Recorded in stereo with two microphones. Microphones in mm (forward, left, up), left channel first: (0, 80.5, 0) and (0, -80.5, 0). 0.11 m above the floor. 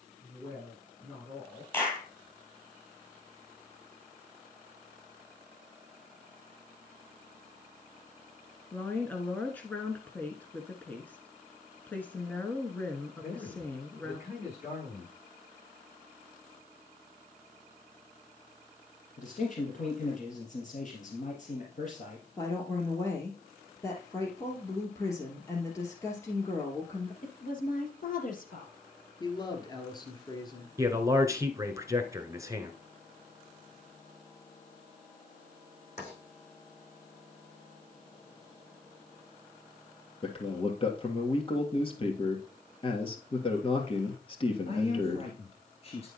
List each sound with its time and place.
0.2 s a woman speaking: 25° left (ahead or behind), 5.5 m
1.7 s a clap: 15° left (ahead or behind), 2.5 m
8.7 s a woman speaking: 10° left (ahead or behind), 1.1 m
13.2 s a man speaking: 45° left (ahead or behind), 7 m
19.2 s a man speaking: 50° left (ahead or behind), 3 m
22.4 s a woman speaking: 20° left (ahead or behind), 2.0 m
27.2 s a woman speaking: 55° left (ahead or behind), 3 m
29.2 s a man speaking: 25° left (ahead or behind), 1.7 m
30.8 s a man speaking: 20° right (ahead or behind), 1.1 m
36.0 s writing: 45° left (ahead or behind), 7 m
40.2 s a man speaking: 35° left (ahead or behind), 2 m
44.6 s a man speaking: 40° left (ahead or behind), 1.6 m